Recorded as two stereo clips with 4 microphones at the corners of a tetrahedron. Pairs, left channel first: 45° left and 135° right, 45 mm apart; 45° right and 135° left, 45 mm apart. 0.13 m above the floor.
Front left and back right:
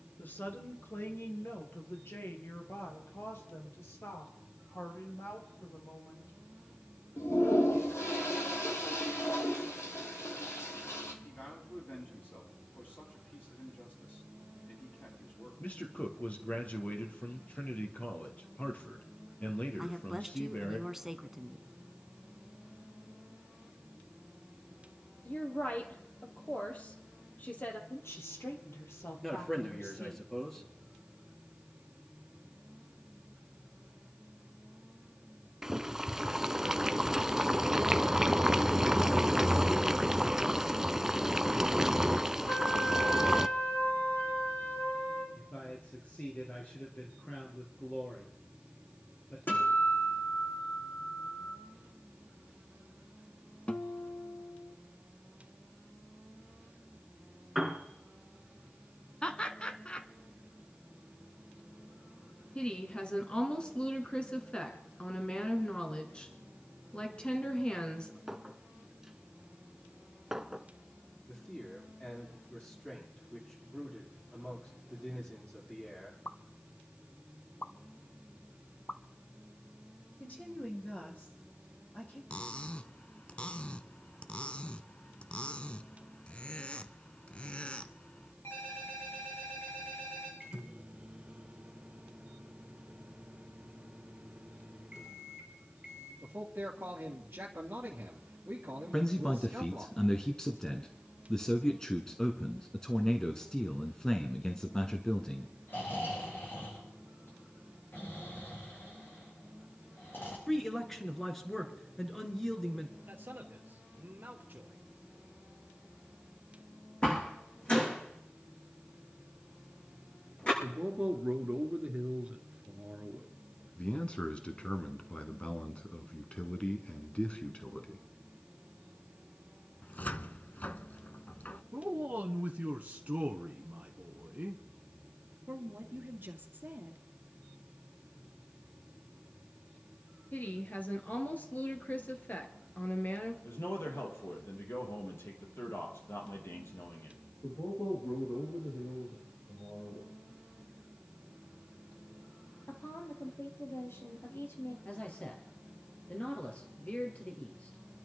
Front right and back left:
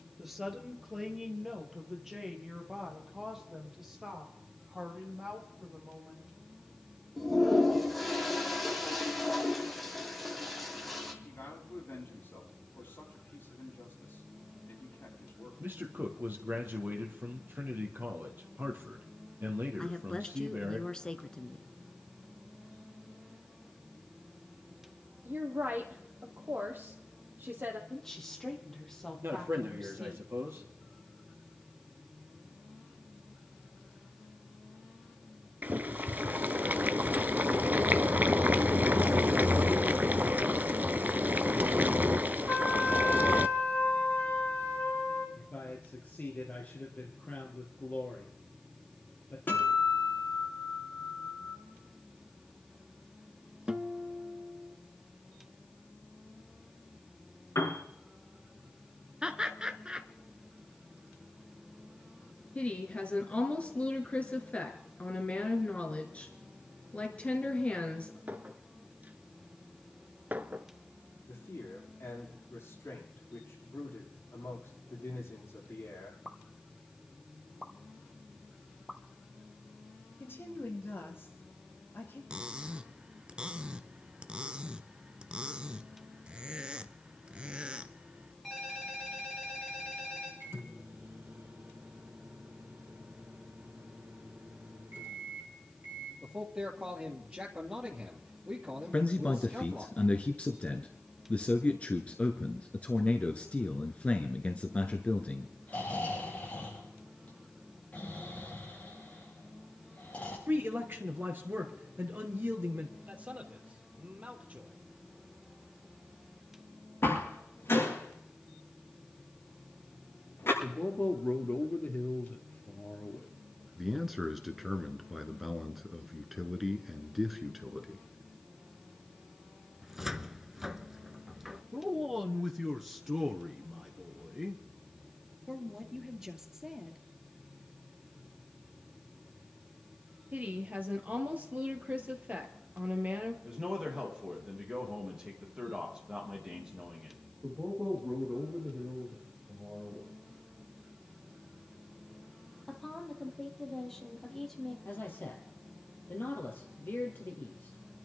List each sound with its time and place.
0.2 s a woman speaking: 55° left, 2 m
7.2 s a toilet flushing: 45° left, 2.5 m
11.2 s a man speaking: 5° right, 9.5 m
15.6 s a man speaking: 95° left, 2.5 m
19.8 s a woman speaking: 70° right, 1.1 m
25.2 s a woman speaking: 95° left, 3.5 m
27.9 s a woman speaking: 35° left, 3.5 m
29.2 s a man speaking: 125° left, 3.5 m
35.6 s boiling: 150° left, 0.6 m
42.5 s a trumpet: 10° left, 5 m
45.4 s a man speaking: 5° right, 3 m
49.5 s a guitar: straight ahead, 9 m
53.7 s a guitar: 80° left, 0.8 m
57.5 s a piano: 45° right, 4.5 m
59.2 s laughter: 85° left, 1.2 m
62.5 s a woman speaking: 10° right, 1.9 m
68.3 s a clink: 145° left, 0.7 m
71.2 s a man speaking: 25° right, 7 m
76.2 s a pop: 45° left, 0.7 m
80.2 s a woman speaking: 10° right, 6 m
82.3 s cutlery clinking: 85° left, 0.7 m
88.4 s a ringtone: 45° left, 8.5 m
90.4 s a microwave: 160° left, 3 m
96.2 s a man speaking: 170° right, 2.5 m
98.9 s a man speaking: 20° right, 1.3 m
105.7 s snoring: 10° left, 9.5 m
110.5 s a man speaking: 125° left, 2.5 m
113.0 s a man speaking: 170° right, 2.5 m
117.0 s a door slam: 20° right, 7.5 m
120.6 s a man speaking: 80° right, 2 m
123.8 s a man speaking: 50° left, 1.3 m
129.8 s a cupboard door: 55° left, 0.7 m
131.7 s a man speaking: 150° right, 1.2 m
135.5 s a woman speaking: 150° right, 2.0 m
140.3 s a woman speaking: 85° left, 2 m
143.4 s a man speaking: 65° left, 5 m
147.4 s a man speaking: 55° left, 4.5 m
152.7 s a woman speaking: 35° left, 3 m
154.8 s a man speaking: 10° right, 2.5 m